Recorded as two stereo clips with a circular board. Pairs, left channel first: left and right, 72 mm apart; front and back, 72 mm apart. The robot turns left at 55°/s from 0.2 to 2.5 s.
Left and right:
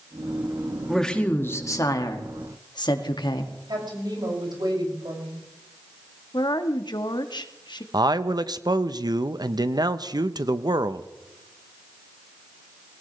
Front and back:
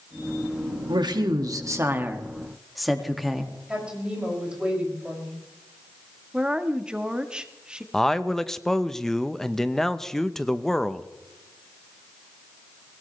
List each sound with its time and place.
0.9 s a woman speaking: straight behind, 2 m; by 3.5 s 90° left, 2 m
3.7 s a woman speaking: 105° right, 6.5 m
6.3 s a woman speaking: 105° left, 1.4 m
7.9 s a man speaking: 85° right, 0.8 m